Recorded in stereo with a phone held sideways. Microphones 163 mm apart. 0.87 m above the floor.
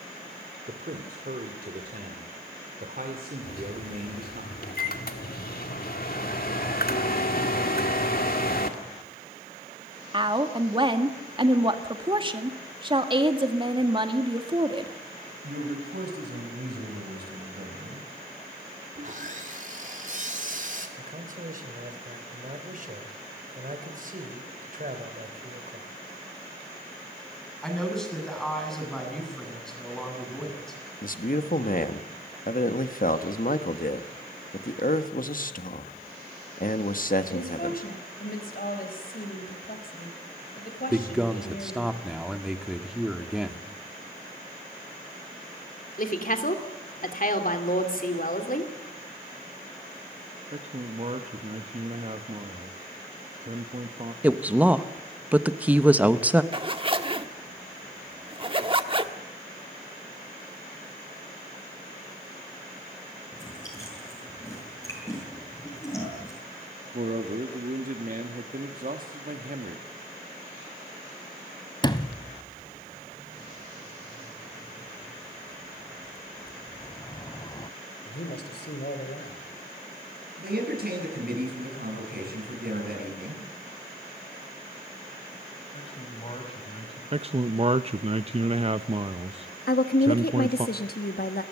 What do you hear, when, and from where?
0.7 s a man speaking: 60° right (ahead or behind), 2 m
3.4 s a microwave: 65° left (ahead or behind), 1.9 m
10.1 s a woman speaking: 30° right (ahead or behind), 2.0 m
15.4 s a man speaking: 75° right (ahead or behind), 4 m
18.9 s sawing: 50° right (ahead or behind), 2.5 m
21.0 s a man speaking: 55° right (ahead or behind), 3.5 m
27.6 s a man speaking: centre (ahead or behind), 7 m
31.0 s a man speaking: 55° left (ahead or behind), 1.3 m
37.3 s a woman speaking: 60° left (ahead or behind), 3.5 m
40.9 s a man speaking: 5° right (ahead or behind), 1.7 m
46.0 s a woman speaking: 60° left (ahead or behind), 3 m
50.5 s a man speaking: 45° right (ahead or behind), 1.4 m
54.2 s a woman speaking: 10° right (ahead or behind), 1.0 m
56.5 s a zipper: 35° right (ahead or behind), 1.2 m
63.3 s chewing: 20° left (ahead or behind), 9 m
66.9 s a man speaking: 55° right (ahead or behind), 1.4 m
71.8 s a sliding door: 25° left (ahead or behind), 0.8 m
78.0 s a man speaking: 80° left, 3 m
80.4 s a man speaking: 70° right (ahead or behind), 9 m
85.7 s a man speaking: 35° left (ahead or behind), 4.5 m
87.1 s a man speaking: 35° right (ahead or behind), 0.6 m
89.7 s a woman speaking: 70° left (ahead or behind), 1.2 m